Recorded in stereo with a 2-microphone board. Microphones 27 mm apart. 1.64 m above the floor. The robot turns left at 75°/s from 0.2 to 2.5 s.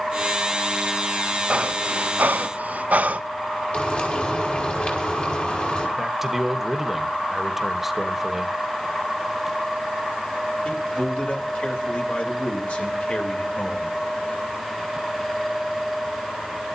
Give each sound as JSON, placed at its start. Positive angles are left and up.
{"t": 1.5, "sound": "breathing", "side_deg": -45, "distance_m": 0.6}
{"t": 3.7, "sound": "frying", "side_deg": 45, "distance_m": 5.0}
{"t": 6.0, "sound": "a man speaking", "side_deg": -10, "distance_m": 1.2}
{"t": 10.7, "sound": "a man speaking", "side_deg": 50, "distance_m": 3.5}